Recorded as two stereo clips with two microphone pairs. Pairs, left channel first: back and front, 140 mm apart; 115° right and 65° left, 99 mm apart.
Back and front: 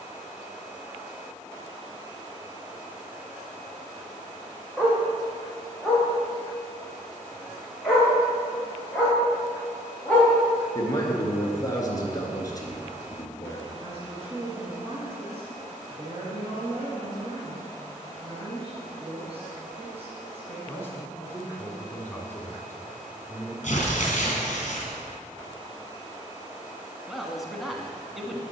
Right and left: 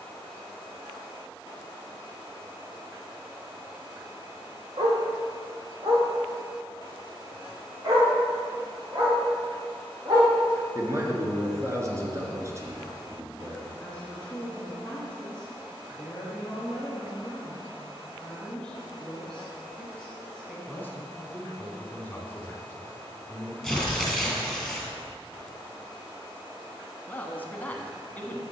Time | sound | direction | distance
4.8 | a dog barking | 85° left | 2.5 m
10.8 | a man speaking | 120° left | 1.8 m
13.8 | a woman speaking | 35° right | 2.5 m
20.7 | a man speaking | 135° right | 1.4 m
23.6 | tearing paper | 155° left | 2 m
27.1 | a man speaking | 85° right | 1.0 m